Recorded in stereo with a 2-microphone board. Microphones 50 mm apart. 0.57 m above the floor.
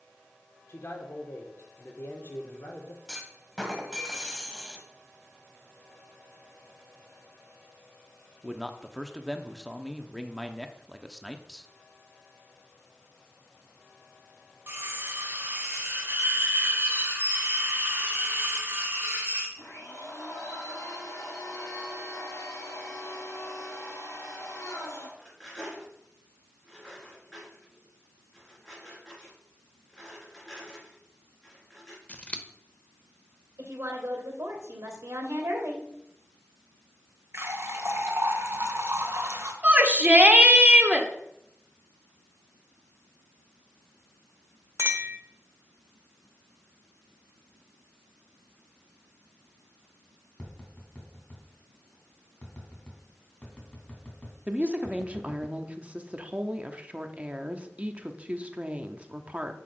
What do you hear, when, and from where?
0.7 s a man speaking: 55° left (ahead or behind), 1.5 m
3.1 s a clunk: centre (ahead or behind), 1.7 m
8.4 s a man speaking: 5° right (ahead or behind), 0.8 m
14.7 s cutlery clinking: 45° right (ahead or behind), 2.5 m
19.6 s a blender: 85° left, 3.5 m
25.2 s cutlery clinking: 10° left (ahead or behind), 5 m
32.1 s scissors: 20° left (ahead or behind), 0.9 m
33.6 s a woman speaking: 65° right (ahead or behind), 2.5 m
37.3 s a running tap: 60° right (ahead or behind), 1.6 m
39.6 s a shout: 30° right (ahead or behind), 1.3 m
44.8 s a clink: 60° right (ahead or behind), 1.0 m
50.4 s tapping: 20° left (ahead or behind), 3 m
54.5 s a woman speaking: 25° right (ahead or behind), 0.8 m